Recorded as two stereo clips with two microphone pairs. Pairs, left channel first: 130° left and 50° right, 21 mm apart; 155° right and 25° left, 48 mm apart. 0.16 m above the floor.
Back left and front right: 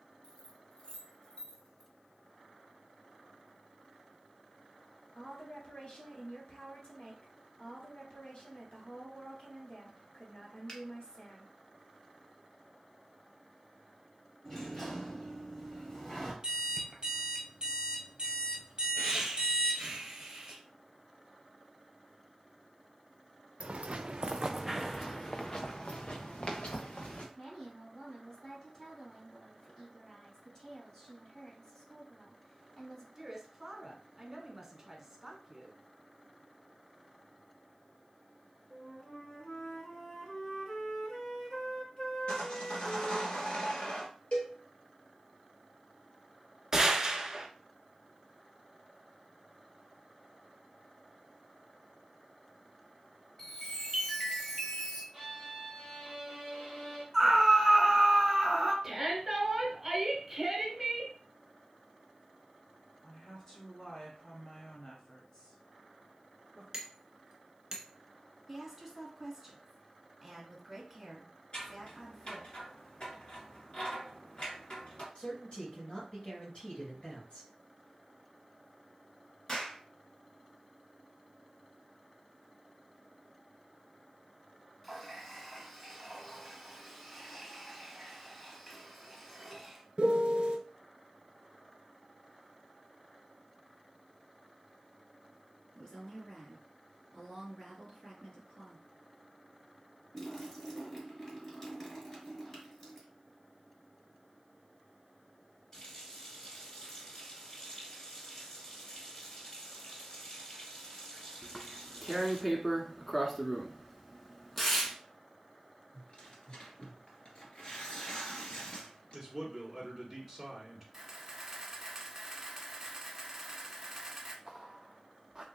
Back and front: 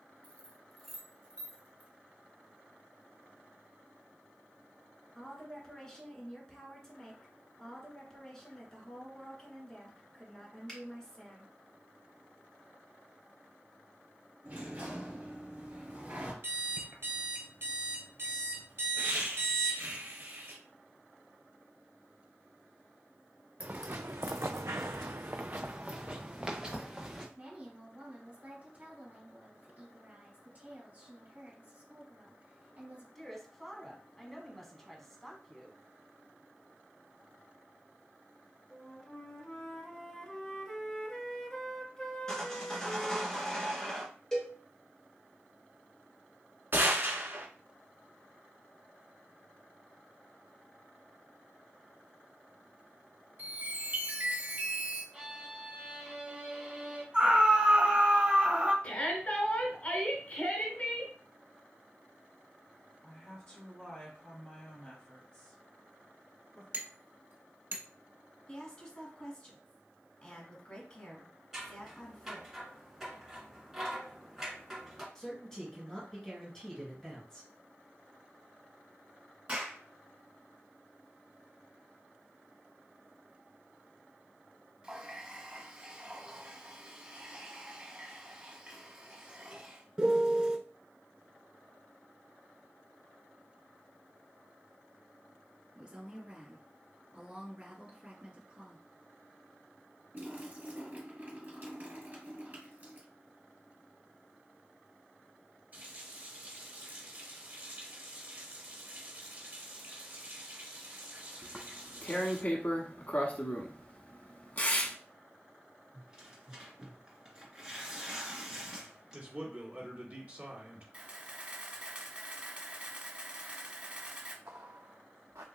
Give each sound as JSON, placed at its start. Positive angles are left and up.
{"t": 0.2, "sound": "keys jangling", "azimuth_deg": 150, "distance_m": 1.3}
{"t": 5.2, "sound": "a woman speaking", "azimuth_deg": 125, "distance_m": 1.9}
{"t": 10.7, "sound": "a finger snap", "azimuth_deg": 135, "distance_m": 1.6}
{"t": 14.4, "sound": "a sliding door", "azimuth_deg": 65, "distance_m": 2.5}
{"t": 16.4, "sound": "an alarm clock", "azimuth_deg": 5, "distance_m": 1.5}
{"t": 19.0, "sound": "laughter", "azimuth_deg": 15, "distance_m": 1.6}
{"t": 23.6, "sound": "footsteps", "azimuth_deg": -25, "distance_m": 0.8}
{"t": 27.4, "sound": "a woman speaking", "azimuth_deg": 65, "distance_m": 2.5}
{"t": 33.1, "sound": "a woman speaking", "azimuth_deg": -80, "distance_m": 1.0}
{"t": 38.7, "sound": "a flute", "azimuth_deg": 140, "distance_m": 0.9}
{"t": 42.3, "sound": "sawing", "azimuth_deg": 125, "distance_m": 1.6}
{"t": 44.3, "sound": "a cowbell", "azimuth_deg": 125, "distance_m": 1.7}
{"t": 46.7, "sound": "a gunshot", "azimuth_deg": 15, "distance_m": 0.8}
{"t": 53.4, "sound": "a chime", "azimuth_deg": 65, "distance_m": 2.5}
{"t": 55.1, "sound": "a violin", "azimuth_deg": 40, "distance_m": 1.4}
{"t": 57.1, "sound": "a scream", "azimuth_deg": -5, "distance_m": 1.8}
{"t": 58.8, "sound": "a shout", "azimuth_deg": -130, "distance_m": 1.3}
{"t": 63.0, "sound": "a woman speaking", "azimuth_deg": 150, "distance_m": 1.5}
{"t": 66.7, "sound": "hammering", "azimuth_deg": 10, "distance_m": 1.0}
{"t": 68.5, "sound": "a woman speaking", "azimuth_deg": -110, "distance_m": 1.1}
{"t": 71.5, "sound": "scissors", "azimuth_deg": 105, "distance_m": 1.9}
{"t": 75.2, "sound": "a man speaking", "azimuth_deg": 125, "distance_m": 2.5}
{"t": 79.5, "sound": "a clap", "azimuth_deg": 75, "distance_m": 1.5}
{"t": 84.8, "sound": "a running tap", "azimuth_deg": 55, "distance_m": 0.8}
{"t": 90.0, "sound": "a piano", "azimuth_deg": -45, "distance_m": 0.6}
{"t": 95.8, "sound": "a woman speaking", "azimuth_deg": 85, "distance_m": 2.0}
{"t": 100.1, "sound": "a splash", "azimuth_deg": 60, "distance_m": 2.5}
{"t": 105.7, "sound": "a running tap", "azimuth_deg": 75, "distance_m": 2.0}
{"t": 111.4, "sound": "tearing paper", "azimuth_deg": -155, "distance_m": 0.8}
{"t": 115.9, "sound": "tearing paper", "azimuth_deg": 95, "distance_m": 1.6}
{"t": 119.1, "sound": "a man speaking", "azimuth_deg": 30, "distance_m": 1.7}
{"t": 120.9, "sound": "a camera shutter", "azimuth_deg": -5, "distance_m": 0.9}
{"t": 124.5, "sound": "footsteps", "azimuth_deg": 50, "distance_m": 0.7}